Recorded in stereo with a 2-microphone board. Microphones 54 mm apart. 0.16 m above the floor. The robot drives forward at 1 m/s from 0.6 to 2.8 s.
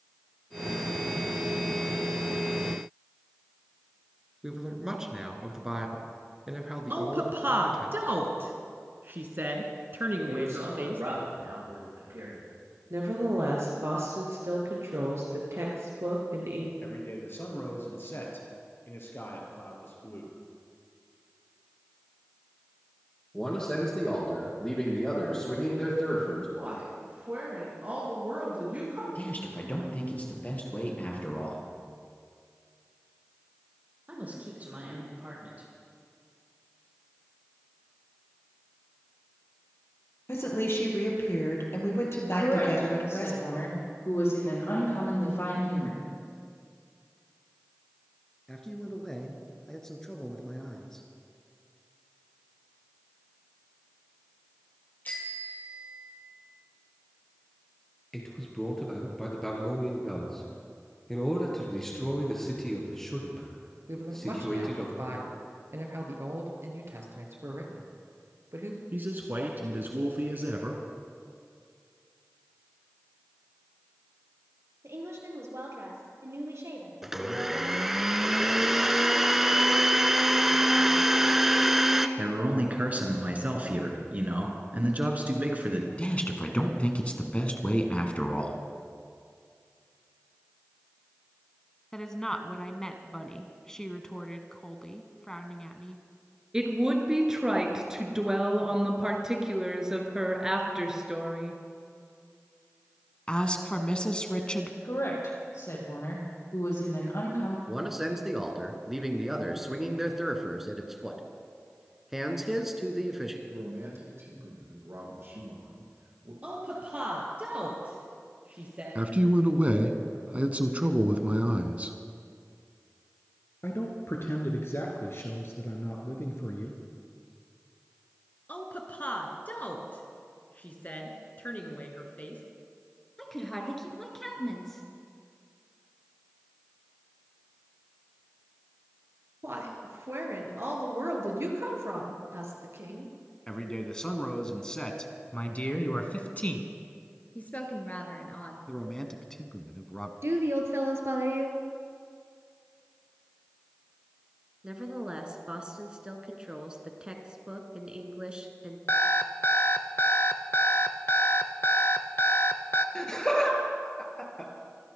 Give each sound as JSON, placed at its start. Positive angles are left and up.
{"t": 4.4, "sound": "a man speaking", "side_deg": -10, "distance_m": 2.0}
{"t": 6.9, "sound": "a woman speaking", "side_deg": -45, "distance_m": 1.6}
{"t": 10.3, "sound": "a man speaking", "side_deg": -75, "distance_m": 8.0}
{"t": 12.9, "sound": "a woman speaking", "side_deg": -65, "distance_m": 2.5}
{"t": 16.8, "sound": "a man speaking", "side_deg": 50, "distance_m": 3.0}
{"t": 23.3, "sound": "a man speaking", "side_deg": 15, "distance_m": 4.5}
{"t": 26.6, "sound": "a woman speaking", "side_deg": -35, "distance_m": 7.0}
{"t": 29.1, "sound": "a man speaking", "side_deg": 35, "distance_m": 3.5}
{"t": 34.1, "sound": "a woman speaking", "side_deg": -30, "distance_m": 5.5}
{"t": 40.3, "sound": "a woman speaking", "side_deg": 55, "distance_m": 4.0}
{"t": 42.4, "sound": "a woman speaking", "side_deg": 60, "distance_m": 7.5}
{"t": 48.5, "sound": "a man speaking", "side_deg": 10, "distance_m": 2.0}
{"t": 55.0, "sound": "a bicycle bell", "side_deg": 35, "distance_m": 3.0}
{"t": 58.1, "sound": "a man speaking", "side_deg": 5, "distance_m": 3.0}
{"t": 63.9, "sound": "a man speaking", "side_deg": -60, "distance_m": 3.0}
{"t": 68.9, "sound": "a man speaking", "side_deg": -45, "distance_m": 1.5}
{"t": 74.8, "sound": "a woman speaking", "side_deg": -70, "distance_m": 3.5}
{"t": 77.0, "sound": "a blender", "side_deg": -5, "distance_m": 0.7}
{"t": 82.2, "sound": "a man speaking", "side_deg": -35, "distance_m": 2.5}
{"t": 86.0, "sound": "a man speaking", "side_deg": 25, "distance_m": 1.5}
{"t": 91.9, "sound": "a woman speaking", "side_deg": 15, "distance_m": 1.0}
{"t": 96.5, "sound": "a woman speaking", "side_deg": -10, "distance_m": 2.0}
{"t": 103.3, "sound": "a woman speaking", "side_deg": 20, "distance_m": 1.2}
{"t": 104.8, "sound": "a woman speaking", "side_deg": 75, "distance_m": 5.0}
{"t": 107.7, "sound": "a man speaking", "side_deg": -5, "distance_m": 1.8}
{"t": 113.5, "sound": "a man speaking", "side_deg": -55, "distance_m": 6.5}
{"t": 116.4, "sound": "a woman speaking", "side_deg": -30, "distance_m": 3.0}
{"t": 119.0, "sound": "a man speaking", "side_deg": -30, "distance_m": 1.1}
{"t": 123.6, "sound": "a man speaking", "side_deg": 55, "distance_m": 2.0}
{"t": 128.5, "sound": "a woman speaking", "side_deg": 35, "distance_m": 2.0}
{"t": 133.2, "sound": "a woman speaking", "side_deg": 5, "distance_m": 2.5}
{"t": 139.4, "sound": "a woman speaking", "side_deg": -60, "distance_m": 3.0}
{"t": 143.5, "sound": "a man speaking", "side_deg": 15, "distance_m": 1.3}
{"t": 145.3, "sound": "a man speaking", "side_deg": 30, "distance_m": 1.4}
{"t": 147.3, "sound": "a woman speaking", "side_deg": 35, "distance_m": 2.0}
{"t": 148.7, "sound": "a man speaking", "side_deg": 10, "distance_m": 1.1}
{"t": 150.2, "sound": "a woman speaking", "side_deg": -60, "distance_m": 2.0}
{"t": 154.6, "sound": "a woman speaking", "side_deg": -20, "distance_m": 1.7}
{"t": 158.9, "sound": "an alarm clock", "side_deg": 55, "distance_m": 0.7}
{"t": 162.9, "sound": "laughter", "side_deg": 15, "distance_m": 3.5}